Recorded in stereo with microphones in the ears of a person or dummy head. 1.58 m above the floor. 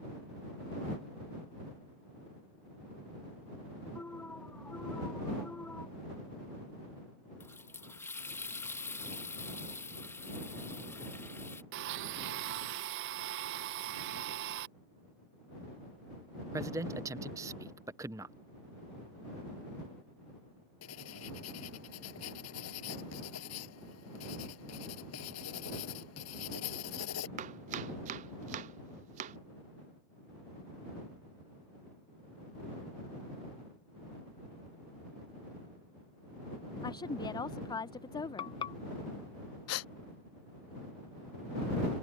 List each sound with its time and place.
4.0 s an alarm: 5° left (ahead or behind)
7.4 s a running tap: 5° left (ahead or behind)
11.7 s a blender: 55° right (ahead or behind)
16.5 s a man speaking: 10° right (ahead or behind)
20.8 s writing: 75° left (ahead or behind)
27.4 s chopping: 30° right (ahead or behind)
36.8 s a woman speaking: 20° left (ahead or behind)
38.4 s frying: 30° left (ahead or behind)
39.7 s a gasp: 80° left